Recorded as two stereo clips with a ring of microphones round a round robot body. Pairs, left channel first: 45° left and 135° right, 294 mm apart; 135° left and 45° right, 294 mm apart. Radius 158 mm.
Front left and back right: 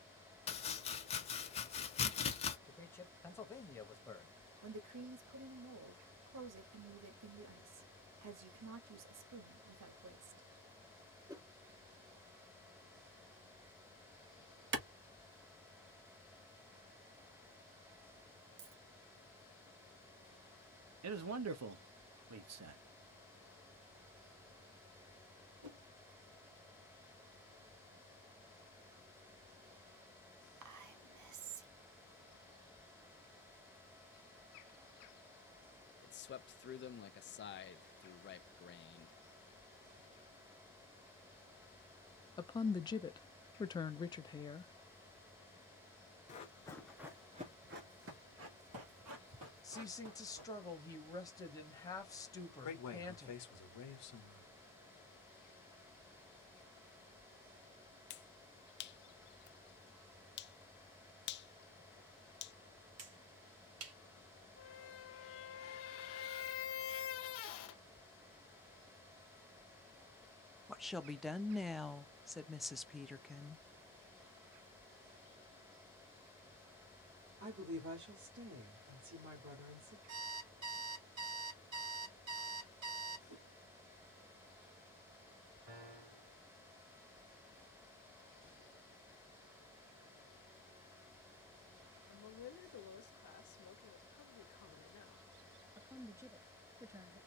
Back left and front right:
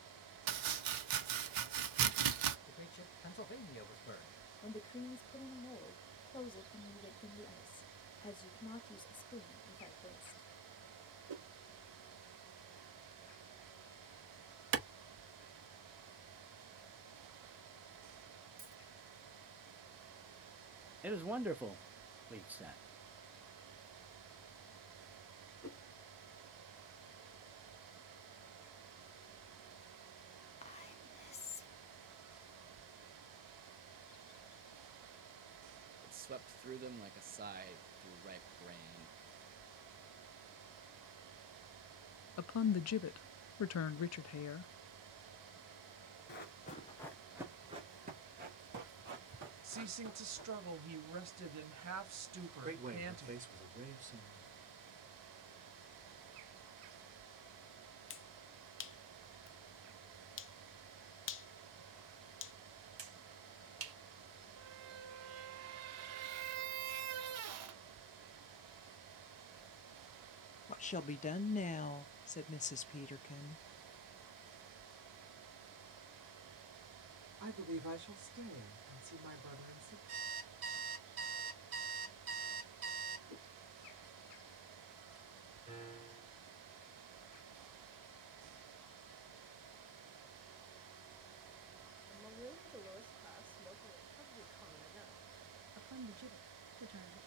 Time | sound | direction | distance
0.5 | chopping | 25° right | 0.9 m
2.7 | a man speaking | 120° left | 1.2 m
4.6 | a woman speaking | 155° right | 1.0 m
11.3 | a whoosh | 55° right | 1.1 m
14.7 | a clap | 90° right | 1.1 m
18.6 | a dropped coin | 115° right | 1.9 m
21.0 | a man speaking | 130° right | 0.8 m
25.6 | a whoosh | 145° right | 1.3 m
30.6 | whispering | 155° right | 1.2 m
36.0 | a man speaking | 5° left | 0.6 m
42.4 | a woman speaking | 120° left | 0.5 m
46.3 | running footsteps | 100° left | 0.9 m
49.6 | a woman speaking | 30° right | 1.4 m
52.6 | a man speaking | 20° left | 1.5 m
58.1 | a finger snap | 95° left | 0.5 m
63.0 | a finger snap | 90° right | 1.9 m
64.6 | a squeak | 5° right | 0.7 m
70.7 | a woman speaking | 135° left | 0.6 m
77.4 | a woman speaking | 85° right | 1.9 m
80.1 | an alarm clock | 90° right | 3 m
83.3 | a whoosh | 115° right | 2.5 m
85.7 | a piano | 110° right | 2.5 m
92.1 | a woman speaking | 40° left | 1.4 m
95.8 | a woman speaking | 55° right | 1.0 m